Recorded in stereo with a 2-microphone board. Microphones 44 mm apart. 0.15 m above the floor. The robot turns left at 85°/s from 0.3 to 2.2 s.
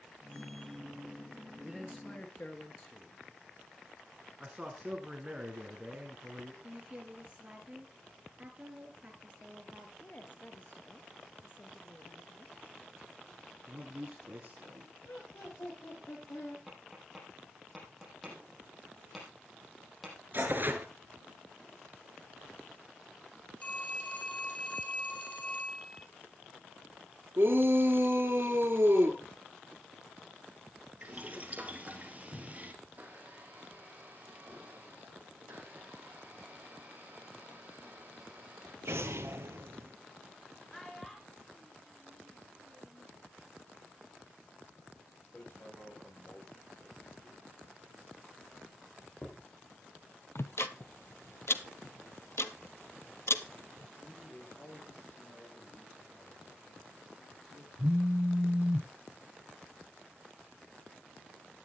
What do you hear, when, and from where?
1.6 s a man speaking: 170° right, 2.5 m; by 3.2 s 140° left, 2.5 m
4.4 s a man speaking: 15° right (ahead or behind), 1.9 m
6.6 s a woman speaking: 25° right (ahead or behind), 3.5 m
10.0 s a woman speaking: 40° left (ahead or behind), 2.5 m
13.7 s a man speaking: 40° right (ahead or behind), 2.5 m
15.0 s laughter: 80° left, 9 m
16.7 s tapping: centre (ahead or behind), 6.5 m
20.3 s tearing paper: 50° right (ahead or behind), 1.5 m
23.6 s a phone ringing: 35° left (ahead or behind), 3 m
27.4 s a shout: 60° right (ahead or behind), 2 m
31.0 s boiling: 30° right (ahead or behind), 1.7 m
32.9 s a blender: 35° right (ahead or behind), 5 m
38.9 s an explosion: 75° right (ahead or behind), 0.9 m
40.7 s a child speaking: 10° left (ahead or behind), 1.7 m
45.3 s hammering: 50° left (ahead or behind), 5.5 m
50.4 s ticking: 70° left (ahead or behind), 0.7 m
54.0 s a man speaking: 45° left (ahead or behind), 6.5 m
57.8 s a phone buzzing: 35° right (ahead or behind), 0.6 m